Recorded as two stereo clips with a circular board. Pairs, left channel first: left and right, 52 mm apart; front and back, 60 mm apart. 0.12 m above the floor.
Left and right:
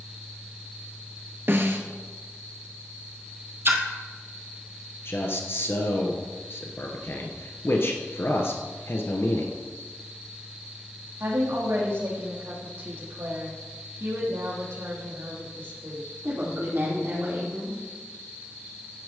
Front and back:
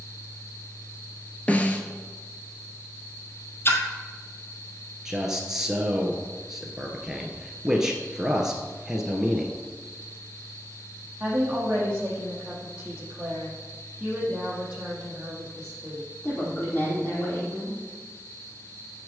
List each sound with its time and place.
1.5 s a snare drum: 60° right, 1.2 m
3.6 s a splash: 50° right, 1.2 m
5.0 s a man speaking: 100° left, 1.8 m
11.2 s a woman speaking: 105° right, 4 m
16.2 s a woman speaking: 50° right, 4.5 m